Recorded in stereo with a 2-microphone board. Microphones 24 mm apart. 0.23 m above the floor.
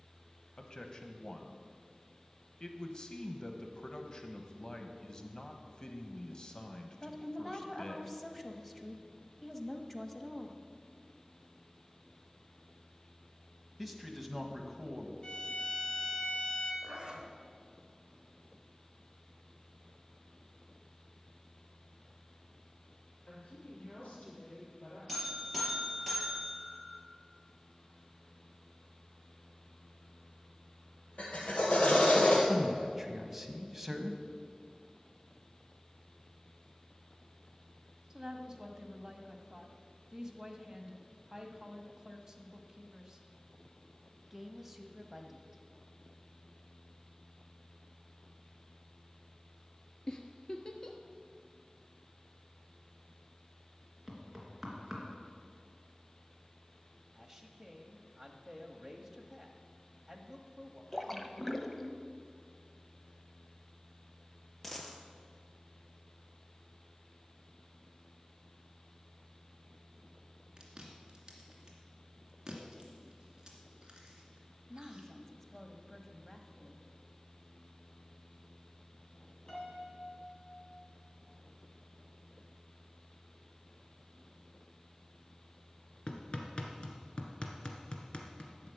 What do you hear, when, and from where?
0.6 s a man speaking: 30° left (ahead or behind), 1.0 m
7.0 s a woman speaking: 5° left (ahead or behind), 1.0 m
13.8 s a man speaking: centre (ahead or behind), 1.5 m
15.2 s a violin: 35° left (ahead or behind), 1.3 m
16.8 s a zipper: 35° right (ahead or behind), 1.7 m
23.3 s a woman speaking: 75° left (ahead or behind), 5.5 m
25.1 s a buzzer: 5° left (ahead or behind), 4.5 m
31.2 s a drill: 75° left (ahead or behind), 2.5 m
32.5 s a man speaking: 10° right (ahead or behind), 1.1 m
38.1 s a woman speaking: 25° right (ahead or behind), 1.3 m
44.3 s a woman speaking: 15° right (ahead or behind), 1.0 m
50.1 s a giggle: 35° left (ahead or behind), 1.1 m
54.1 s knocking: 5° right (ahead or behind), 3 m
57.1 s a man speaking: 10° right (ahead or behind), 0.9 m
60.9 s a splash: 10° left (ahead or behind), 0.9 m
64.6 s a dropped coin: 10° left (ahead or behind), 1.2 m
70.6 s chewing: 30° right (ahead or behind), 2.5 m
74.7 s a woman speaking: 10° left (ahead or behind), 1.1 m
79.5 s a piano: 40° left (ahead or behind), 2.5 m
86.1 s hammering: 45° left (ahead or behind), 1.6 m